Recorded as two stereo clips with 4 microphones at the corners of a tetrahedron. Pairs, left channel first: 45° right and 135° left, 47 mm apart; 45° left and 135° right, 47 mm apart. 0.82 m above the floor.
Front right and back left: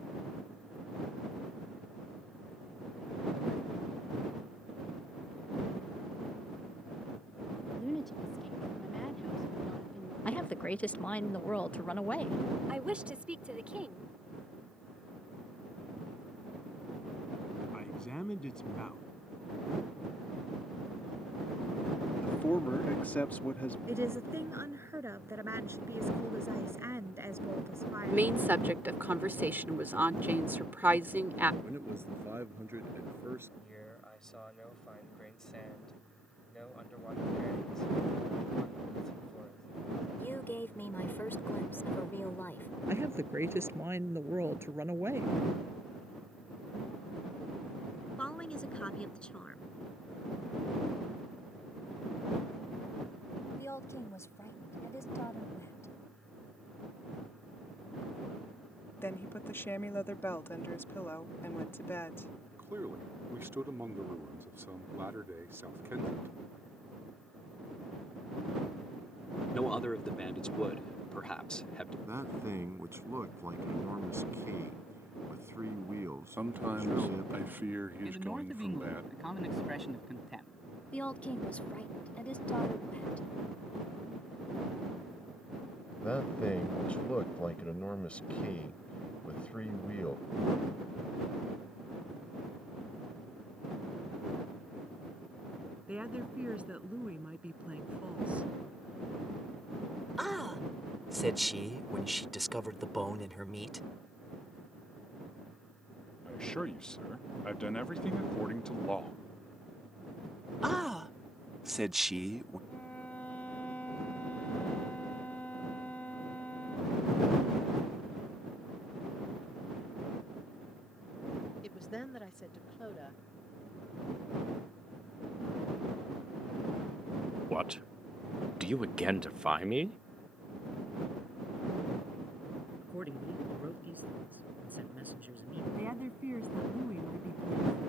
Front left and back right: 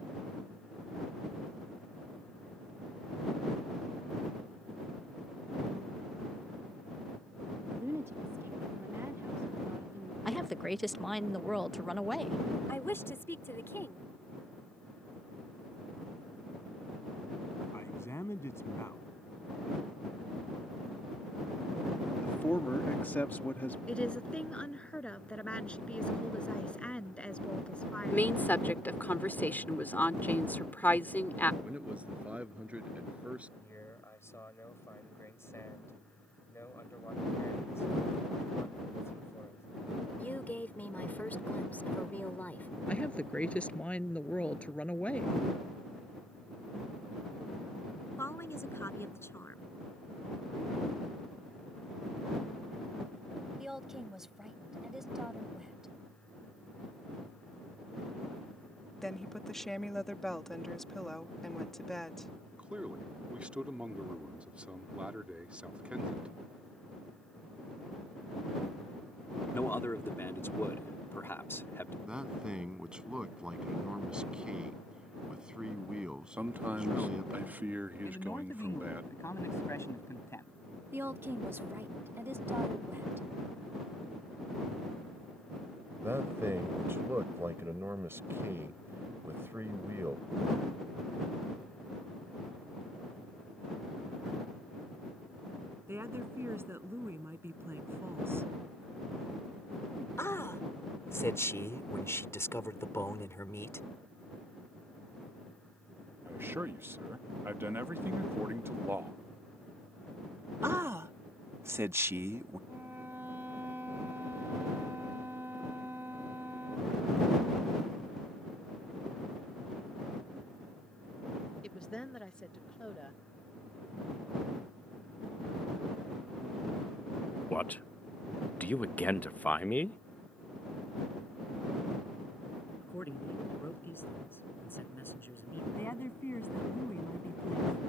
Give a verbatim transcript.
Lunatic escaped from a madhouse. I have the greatest mind in the world to run away. I wish to speak to the king. I examined its mouth. The former accepts what has... It is a thing unheard of that a man should be as cold as ice and as bold as fire. The main subject of conversation was Aunt Jane's surprising act. When it was the five hundred first year, I saw no fine-grained sand, no underwater crags, You gave me my first glimpse of a real life. I have the greatest mind in the world to run away. Following is a copy of the charm. The old king was frightened, and his daughter wept. Then he put the chamois leather belt under his pillow and went to bed. Clearly, we stood among the ruins of some latter-day South Kensington. No other of the bandits would, perhaps, have... That thing which looked like an enormous key with three wheels. Sometimes really I fear he is going from England, bad. A common expression of contempt. The old king was frightened, and his daughter wept. That thing which looked like an enormous key with three wheels. They had their fears that Louis might be playing false. Ah, said she when she discovered the bone in her meat. I assure you, sir, I've done everything according to law. Ah, said she. It was then that I said to Clodagh, What? Do you again defy me? Accordingly, they wrote these things and sent messengers immediately. They had their fears that Louis might be playing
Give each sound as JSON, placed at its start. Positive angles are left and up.
{"t": 7.7, "sound": "a woman speaking", "azimuth_deg": -130}
{"t": 10.2, "sound": "a woman speaking", "azimuth_deg": -40}
{"t": 12.7, "sound": "a woman speaking", "azimuth_deg": 70}
{"t": 17.7, "sound": "a man speaking", "azimuth_deg": 30}
{"t": 22.2, "sound": "a man speaking", "azimuth_deg": 5}
{"t": 23.9, "sound": "a woman speaking", "azimuth_deg": 115}
{"t": 28.1, "sound": "a woman speaking", "azimuth_deg": 90}
{"t": 31.6, "sound": "a man speaking", "azimuth_deg": 165}
{"t": 33.6, "sound": "a man speaking", "azimuth_deg": 35}
{"t": 40.2, "sound": "a woman speaking", "azimuth_deg": -5}
{"t": 42.9, "sound": "a woman speaking", "azimuth_deg": 110}
{"t": 48.2, "sound": "a woman speaking", "azimuth_deg": 25}
{"t": 53.6, "sound": "a woman speaking", "azimuth_deg": -55}
{"t": 59.0, "sound": "a woman speaking", "azimuth_deg": -35}
{"t": 62.6, "sound": "a man speaking", "azimuth_deg": 165}
{"t": 69.5, "sound": "a man speaking", "azimuth_deg": 25}
{"t": 72.0, "sound": "a man speaking", "azimuth_deg": 155}
{"t": 76.4, "sound": "a man speaking", "azimuth_deg": 180}
{"t": 78.0, "sound": "a man speaking", "azimuth_deg": 50}
{"t": 80.9, "sound": "a woman speaking", "azimuth_deg": -105}
{"t": 86.0, "sound": "a man speaking", "azimuth_deg": -110}
{"t": 95.9, "sound": "a woman speaking", "azimuth_deg": -160}
{"t": 100.2, "sound": "a man speaking", "azimuth_deg": 45}
{"t": 106.2, "sound": "a man speaking", "azimuth_deg": -115}
{"t": 110.6, "sound": "a man speaking", "azimuth_deg": -140}
{"t": 112.7, "sound": "a violin", "azimuth_deg": -100}
{"t": 121.6, "sound": "a woman speaking", "azimuth_deg": 10}
{"t": 127.5, "sound": "a man speaking", "azimuth_deg": 70}
{"t": 132.8, "sound": "a man speaking", "azimuth_deg": 85}
{"t": 135.8, "sound": "a woman speaking", "azimuth_deg": 85}